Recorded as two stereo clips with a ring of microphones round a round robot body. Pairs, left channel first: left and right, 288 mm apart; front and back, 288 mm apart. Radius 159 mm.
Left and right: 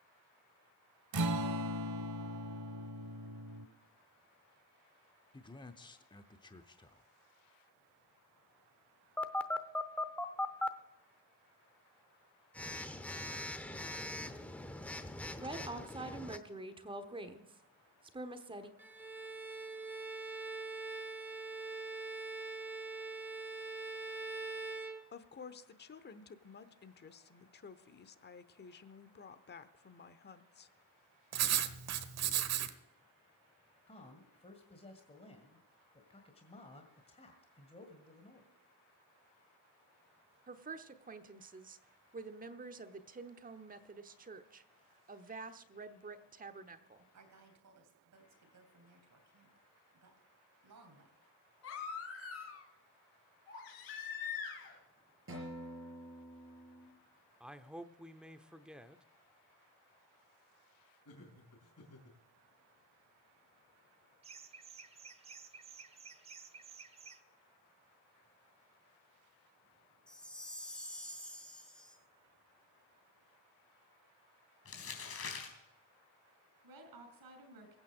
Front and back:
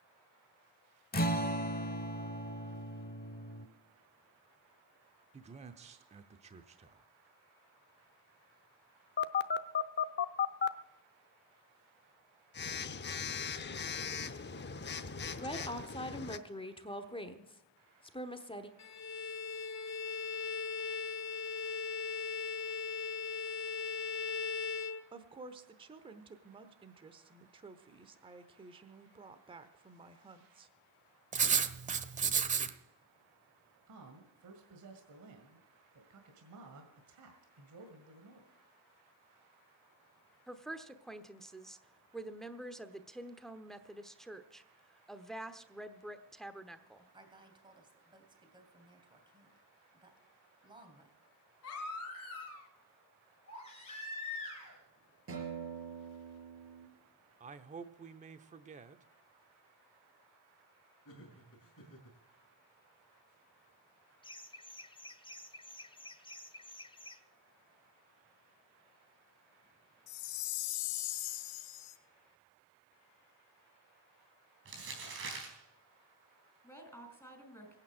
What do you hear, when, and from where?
1.1 s a guitar: 60° right, 0.8 m
5.3 s a man speaking: 145° left, 0.8 m
9.2 s a phone buzzing: 10° left, 0.7 m
15.4 s a woman speaking: 45° right, 1.2 m
18.8 s a violin: 5° right, 1.3 m
25.1 s a woman speaking: 115° left, 1.0 m
31.3 s writing: 115° right, 1.1 m
33.9 s a man speaking: 160° left, 2.0 m
40.5 s a woman speaking: 85° right, 1.0 m
47.1 s a woman speaking: 105° right, 3.5 m
51.6 s a baby crying: 45° left, 2.5 m
53.5 s a baby crying: 70° left, 4.5 m
55.3 s a guitar: 135° right, 5.5 m
57.4 s a man speaking: 175° right, 0.8 m
61.0 s laughter: 50° left, 5 m
64.2 s laughter: 50° right, 1.1 m
70.1 s a chime: 5° left, 0.9 m
74.7 s crumpling: 125° left, 4 m
76.6 s a woman speaking: 80° right, 4 m